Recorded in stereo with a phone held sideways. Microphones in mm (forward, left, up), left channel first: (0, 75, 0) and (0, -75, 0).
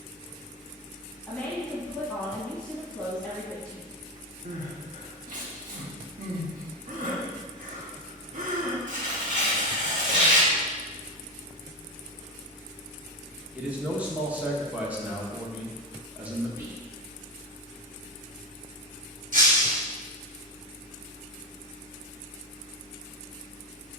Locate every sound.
1.3 s a woman speaking: 5° left (ahead or behind), 1.3 m
4.5 s crying: 65° right (ahead or behind), 0.8 m
8.9 s tearing paper: 60° right (ahead or behind), 1.1 m
13.6 s a man speaking: 10° right (ahead or behind), 0.7 m
16.6 s whispering: 20° right (ahead or behind), 1.2 m
19.3 s breaking glass: 65° right (ahead or behind), 1.6 m